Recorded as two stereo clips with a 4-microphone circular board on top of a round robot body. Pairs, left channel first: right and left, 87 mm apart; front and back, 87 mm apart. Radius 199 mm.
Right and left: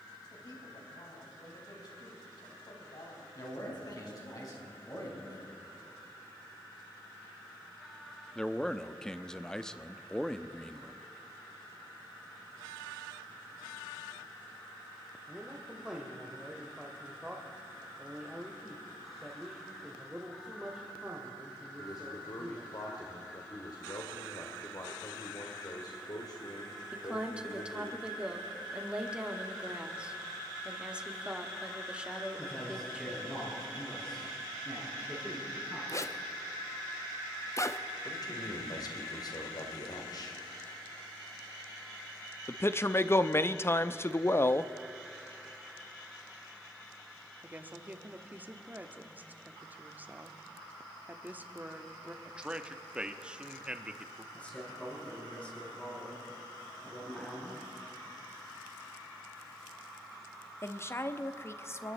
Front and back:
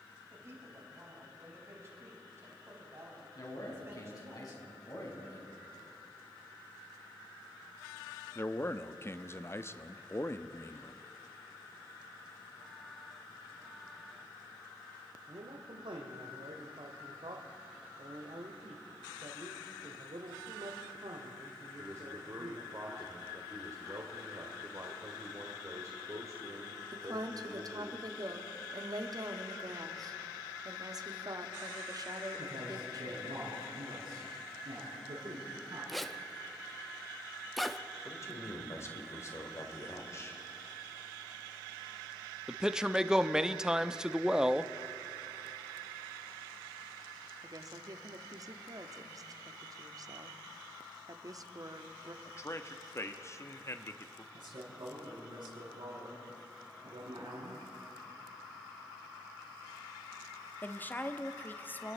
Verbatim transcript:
people that want to go to Bridge Creek to put a bell. They're wearing King's Ison or in There were no kings in Iceland or in Greenland. We're not complaining, my dear, because we thought, and I repeat, that we is a little too much fun. It was a very plot to him that he was wealthy enough to buy every one of those close-range. He climbed to the top of the hill and lay down in the grass, and as he thought under the shadow of the big tree. What did you mean by speaking so about the ash? The pitcher may go many times to the well. I guess I'll give him a piece of bread, said Missus Pecker to herself. At this word, a tragic fate soon ended the group. Then he shot into a creek, swallowed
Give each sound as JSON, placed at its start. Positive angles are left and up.
{"t": 0.3, "sound": "a woman speaking", "azimuth_deg": -125, "distance_m": 4.5}
{"t": 3.4, "sound": "a man speaking", "azimuth_deg": -45, "distance_m": 5.0}
{"t": 8.3, "sound": "a man speaking", "azimuth_deg": -15, "distance_m": 1.0}
{"t": 15.3, "sound": "a man speaking", "azimuth_deg": 170, "distance_m": 2.0}
{"t": 21.8, "sound": "a man speaking", "azimuth_deg": -130, "distance_m": 2.5}
{"t": 26.9, "sound": "a woman speaking", "azimuth_deg": 165, "distance_m": 2.0}
{"t": 32.4, "sound": "a man speaking", "azimuth_deg": -170, "distance_m": 7.5}
{"t": 35.9, "sound": "a zipper", "azimuth_deg": -90, "distance_m": 1.1}
{"t": 38.0, "sound": "a man speaking", "azimuth_deg": -55, "distance_m": 3.0}
{"t": 42.5, "sound": "a man speaking", "azimuth_deg": -105, "distance_m": 0.8}
{"t": 47.4, "sound": "a woman speaking", "azimuth_deg": 155, "distance_m": 1.5}
{"t": 52.2, "sound": "a man speaking", "azimuth_deg": 20, "distance_m": 1.3}
{"t": 54.3, "sound": "a man speaking", "azimuth_deg": -165, "distance_m": 8.0}
{"t": 60.6, "sound": "a woman speaking", "azimuth_deg": -55, "distance_m": 1.3}